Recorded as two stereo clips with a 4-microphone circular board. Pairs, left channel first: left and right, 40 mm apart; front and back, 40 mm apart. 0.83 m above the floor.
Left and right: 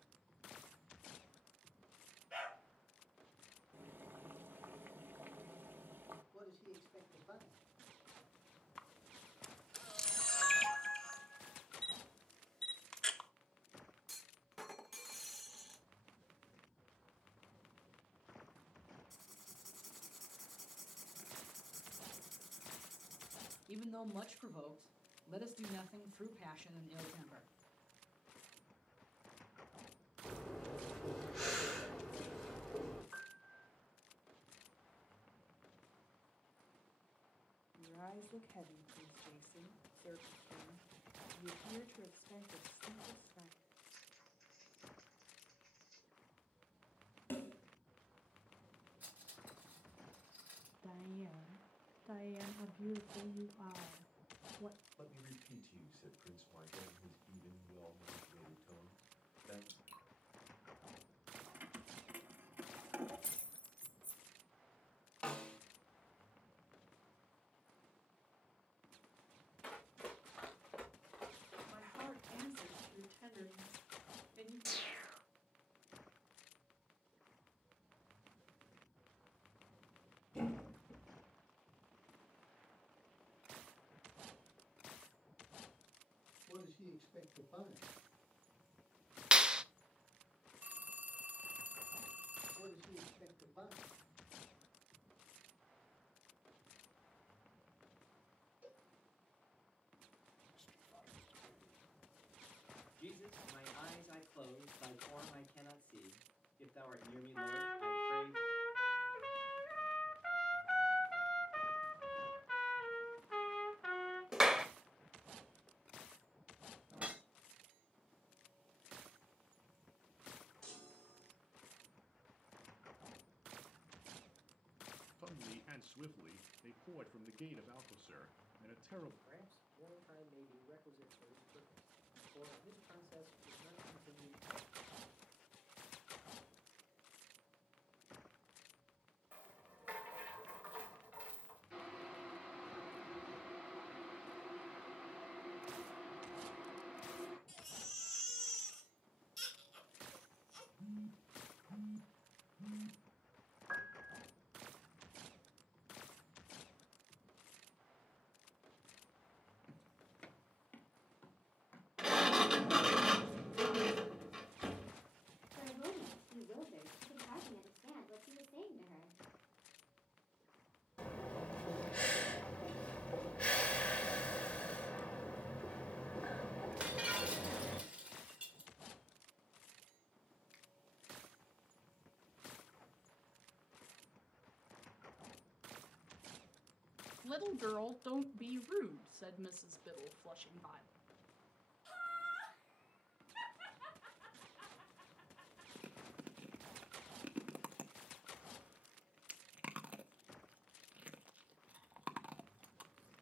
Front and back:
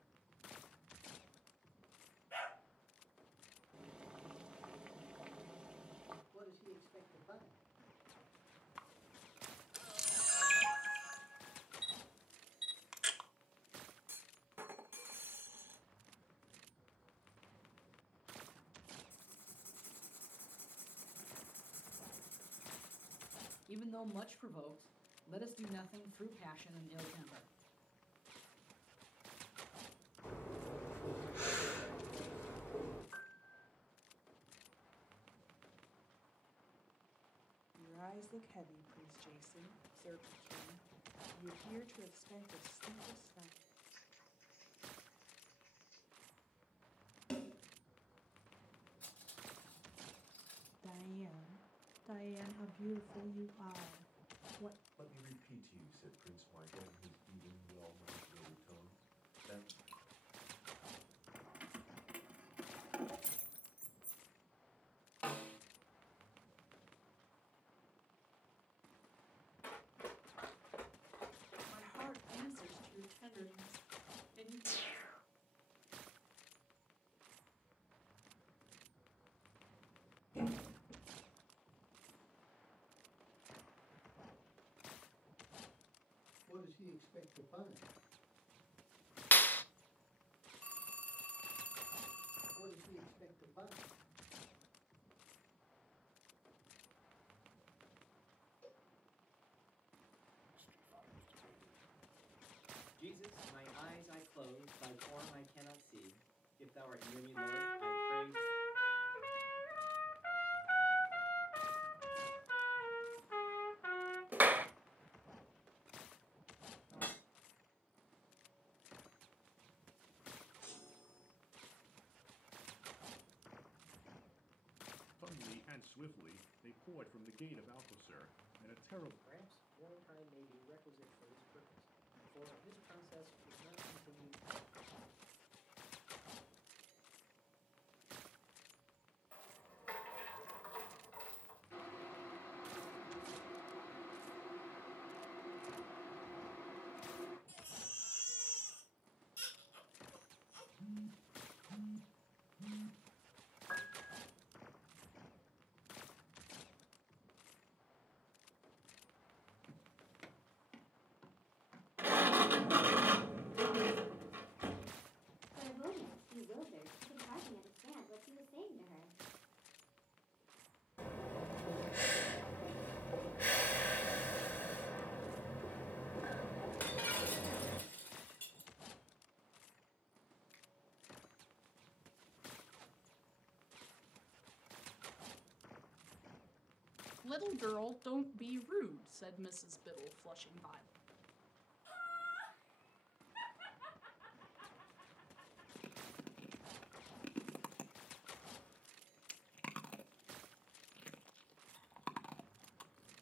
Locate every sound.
2.3 s a dog barking: 25° right, 5.5 m
3.7 s boiling: 115° right, 0.5 m
6.3 s a man speaking: straight ahead, 7 m
8.8 s a camera shutter: 125° left, 0.9 m
14.1 s a clunk: straight behind, 0.7 m
19.1 s writing: straight ahead, 1.8 m
23.7 s a man speaking: 35° right, 1.3 m
30.2 s breathing: straight ahead, 7 m
33.1 s a piano: 5° right, 1.3 m
37.8 s a woman speaking: 70° left, 1.2 m
43.8 s scissors: 5° left, 7.5 m
47.3 s a snare drum: 65° left, 4 m
49.0 s cutlery clinking: 50° right, 6 m
50.8 s a woman speaking: 80° right, 0.9 m
55.0 s a man speaking: 25° left, 3.5 m
59.7 s dripping: 70° right, 1.4 m
61.4 s keys jangling: 125° right, 0.8 m
65.2 s a snare drum: 30° left, 1.3 m
69.6 s running footsteps: 10° left, 3.5 m; by 72.5 s 20° right, 4 m
71.7 s a woman speaking: 95° right, 2 m
74.7 s a whoosh: 5° left, 4.5 m
80.3 s a thud: 15° left, 7 m
86.5 s a man speaking: 15° left, 5 m
89.3 s a clap: 25° right, 0.5 m
90.6 s a phone ringing: 50° right, 1.1 m
92.6 s a man speaking: 25° right, 6 m
98.6 s a cowbell: 45° right, 3 m
100.5 s whispering: straight behind, 0.7 m
103.0 s a man speaking: 35° left, 2 m
107.3 s a trumpet: 5° left, 1.9 m
114.3 s a clap: 160° right, 1.1 m
116.9 s a whoosh: 35° right, 2.0 m
120.6 s a chime: 15° left, 4 m
125.2 s a man speaking: 30° right, 0.8 m
129.2 s a man speaking: 80° right, 2.5 m
134.5 s a splash: 165° right, 0.8 m
139.3 s a rattle: 50° right, 2.5 m
141.7 s boiling: 30° right, 5.5 m
147.5 s a baby crying: 5° left, 3 m
150.8 s a phone buzzing: 55° right, 1.0 m
153.7 s a piano: 40° right, 1.7 m
159.7 s footsteps: 155° right, 0.9 m; by 161.9 s 60° left, 3 m
162.0 s a sliding door: 165° right, 1.0 m
165.6 s a woman speaking: 40° left, 2.5 m
171.0 s breathing: 30° left, 1.8 m
176.8 s breaking glass: 35° right, 1.7 m
180.5 s a finger snap: 25° right, 2 m
187.2 s a woman speaking: 80° right, 0.8 m
191.8 s laughter: 10° left, 2 m
195.8 s chewing: 45° right, 0.6 m